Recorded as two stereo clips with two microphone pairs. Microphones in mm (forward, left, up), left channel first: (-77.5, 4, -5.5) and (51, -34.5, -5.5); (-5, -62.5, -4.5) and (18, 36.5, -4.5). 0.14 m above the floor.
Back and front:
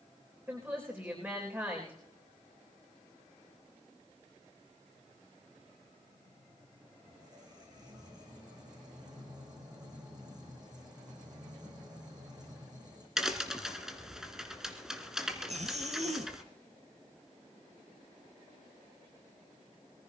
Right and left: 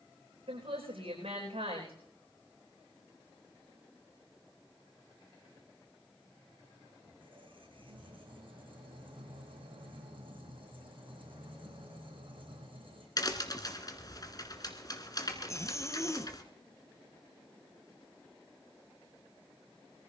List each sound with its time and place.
0.5 s a woman speaking: 55° left, 10 m
7.0 s a squeak: 45° left, 5 m
13.2 s a crack: 100° right, 1.8 m
15.5 s a zipper: 45° right, 1.7 m